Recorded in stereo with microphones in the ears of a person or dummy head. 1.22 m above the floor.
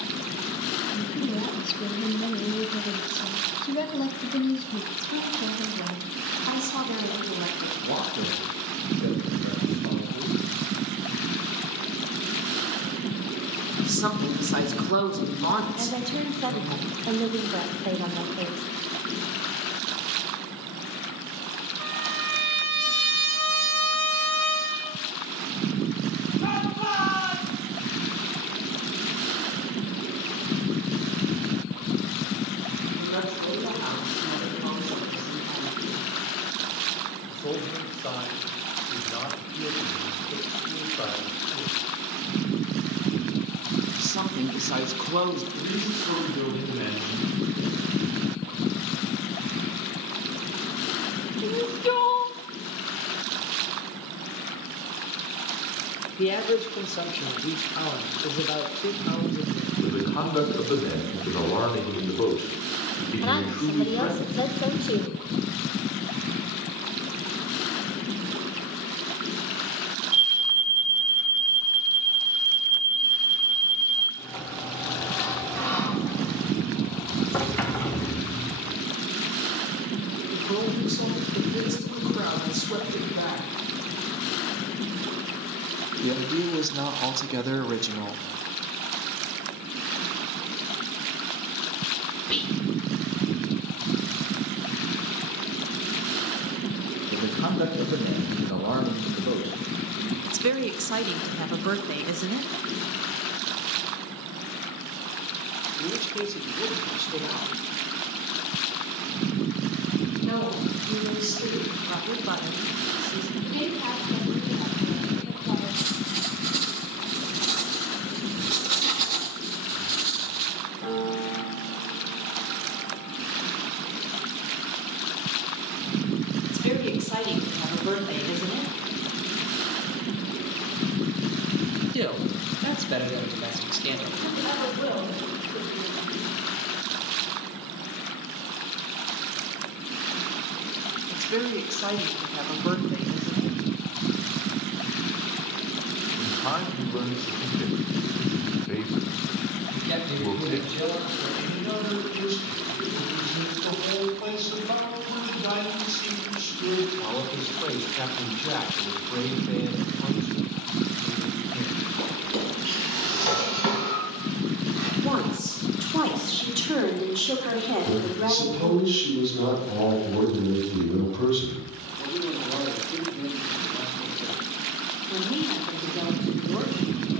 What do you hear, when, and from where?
0.9 s a woman speaking: 25° left (ahead or behind), 0.9 m
5.0 s a woman speaking: 65° right (ahead or behind), 2.5 m
7.8 s a man speaking: 80° right, 1.5 m
13.8 s a woman speaking: 70° right (ahead or behind), 1.2 m
15.8 s a woman speaking: 25° right (ahead or behind), 1.1 m
21.8 s a trumpet: 85° right, 3.5 m
26.4 s a shout: 25° right (ahead or behind), 5.5 m
33.0 s a woman speaking: 70° right (ahead or behind), 2.5 m
37.3 s a man speaking: 15° left (ahead or behind), 1.6 m
43.9 s a woman speaking: 35° right (ahead or behind), 0.6 m
45.5 s a man speaking: 50° right (ahead or behind), 3 m
51.4 s crying: 30° left (ahead or behind), 0.6 m
56.2 s a man speaking: 30° left (ahead or behind), 0.6 m
59.8 s a man speaking: 20° left (ahead or behind), 2 m
63.2 s a woman speaking: 25° left (ahead or behind), 1.0 m
70.1 s an alarm: 55° right (ahead or behind), 5 m
74.2 s a sliding door: 15° left (ahead or behind), 0.7 m
80.3 s a woman speaking: 85° right, 3 m
86.0 s a man speaking: 20° right (ahead or behind), 0.6 m
92.3 s whispering: 5° left (ahead or behind), 1.0 m
97.1 s a man speaking: 60° right (ahead or behind), 0.9 m
100.2 s a woman speaking: 70° right (ahead or behind), 0.6 m
105.8 s a man speaking: 15° right (ahead or behind), 1.3 m
110.2 s a woman speaking: 75° right (ahead or behind), 5 m
111.9 s a woman speaking: 65° right (ahead or behind), 1.2 m
113.4 s a woman speaking: 30° right (ahead or behind), 3.5 m
115.8 s writing: 45° right (ahead or behind), 1.3 m
120.8 s a piano: 65° right (ahead or behind), 5.5 m
126.5 s a woman speaking: 35° right (ahead or behind), 2.5 m
131.9 s a man speaking: 30° right (ahead or behind), 1.4 m
134.2 s a woman speaking: 85° right, 3.5 m
141.1 s a woman speaking: 10° right (ahead or behind), 1.0 m
146.2 s a man speaking: 5° left (ahead or behind), 1.3 m
149.7 s a man speaking: 40° right (ahead or behind), 4.5 m
151.4 s a man speaking: 85° right, 5.5 m
157.0 s a man speaking: 10° left (ahead or behind), 1.6 m
162.0 s a drawer: 75° right (ahead or behind), 4 m
165.0 s a woman speaking: 25° right (ahead or behind), 2.5 m
167.8 s a man speaking: 40° right (ahead or behind), 5.5 m
172.0 s a man speaking: 20° right (ahead or behind), 2 m
175.1 s a woman speaking: 10° right (ahead or behind), 2 m